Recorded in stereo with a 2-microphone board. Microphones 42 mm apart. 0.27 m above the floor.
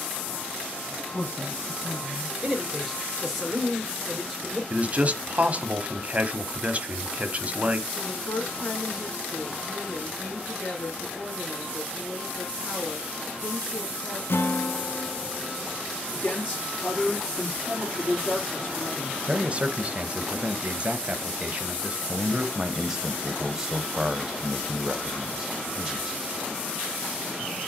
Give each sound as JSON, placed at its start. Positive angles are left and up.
{"t": 1.1, "sound": "a woman speaking", "side_deg": 70, "distance_m": 4.0}
{"t": 2.4, "sound": "a man speaking", "side_deg": -10, "distance_m": 3.5}
{"t": 4.7, "sound": "a man speaking", "side_deg": -35, "distance_m": 1.3}
{"t": 8.0, "sound": "a woman speaking", "side_deg": 65, "distance_m": 4.0}
{"t": 14.3, "sound": "a guitar", "side_deg": 70, "distance_m": 0.6}
{"t": 16.2, "sound": "a woman speaking", "side_deg": 45, "distance_m": 4.0}
{"t": 19.3, "sound": "a man speaking", "side_deg": -30, "distance_m": 1.0}
{"t": 22.1, "sound": "a man speaking", "side_deg": -10, "distance_m": 1.1}